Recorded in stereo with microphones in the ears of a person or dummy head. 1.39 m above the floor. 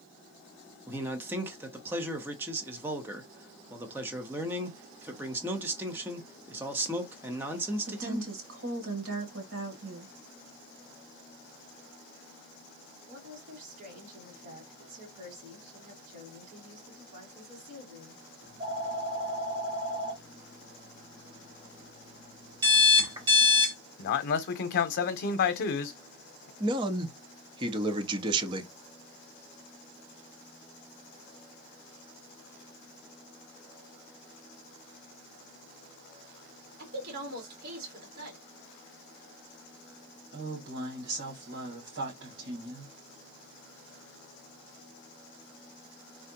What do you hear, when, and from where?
0.9 s a man speaking: 15° right (ahead or behind), 0.9 m
7.9 s a woman speaking: 80° right, 1.7 m
13.1 s a woman speaking: 55° right (ahead or behind), 2.5 m
18.4 s a phone ringing: 55° right (ahead or behind), 1.9 m
22.6 s an alarm clock: 25° right (ahead or behind), 1.8 m
24.0 s a man speaking: 65° left (ahead or behind), 0.6 m
26.6 s a man speaking: 30° right (ahead or behind), 0.7 m
36.8 s a woman speaking: 65° right (ahead or behind), 2.5 m
40.3 s a woman speaking: 75° right (ahead or behind), 1.8 m